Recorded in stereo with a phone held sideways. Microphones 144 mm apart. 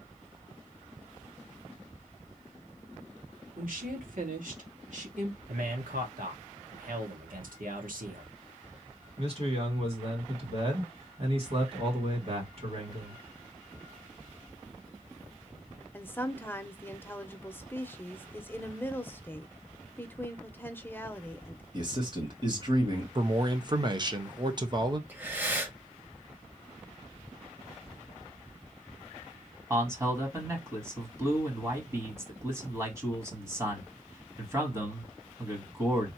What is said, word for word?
When she had finished, she... Imp the man caught Doc and held him against the outer ceiling. Mister Young was then put to bed, and he slept all the way back to Wrangling. And sometimes the intelligible species is in a middle state between potentiality and... The assistant is dreaming. For more information or to volunteer... Hans held up a necklace of blue and white beads that glistened like jewels in the sun. In front of them hung a gourd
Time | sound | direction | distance
3.5 | a woman speaking | 90° right | 2 m
5.5 | a man speaking | 80° right | 1.4 m
9.2 | a man speaking | 50° right (ahead or behind) | 2.5 m
15.9 | a woman speaking | 15° left (ahead or behind) | 0.8 m
21.7 | a man speaking | 35° right (ahead or behind) | 1.9 m
23.1 | a man speaking | 30° right (ahead or behind) | 0.8 m
25.1 | breathing | 15° right (ahead or behind) | 1.2 m
29.7 | a man speaking | 25° right (ahead or behind) | 1.8 m